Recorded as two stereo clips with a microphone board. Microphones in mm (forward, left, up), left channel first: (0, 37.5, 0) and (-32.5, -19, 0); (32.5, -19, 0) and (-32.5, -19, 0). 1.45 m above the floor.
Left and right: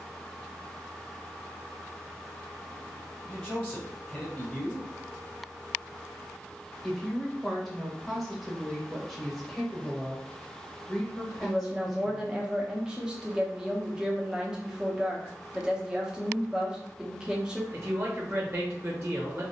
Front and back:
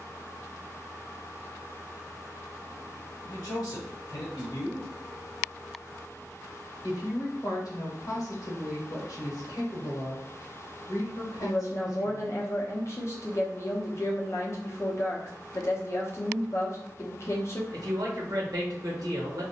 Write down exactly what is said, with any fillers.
Joseph, can it be you? If you require to know positively what she is capable of, read her past. He was now more than ever anxious to get beyond the German lines before dark, but as the afternoon passed, it became certain. If you like your bread baked a good deal, let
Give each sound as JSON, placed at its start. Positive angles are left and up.
{"t": 3.2, "sound": "a man speaking", "azimuth_deg": -25, "distance_m": 1.1}
{"t": 6.8, "sound": "a woman speaking", "azimuth_deg": -25, "distance_m": 1.0}
{"t": 11.4, "sound": "a woman speaking", "azimuth_deg": -45, "distance_m": 0.7}
{"t": 17.7, "sound": "a man speaking", "azimuth_deg": -165, "distance_m": 1.2}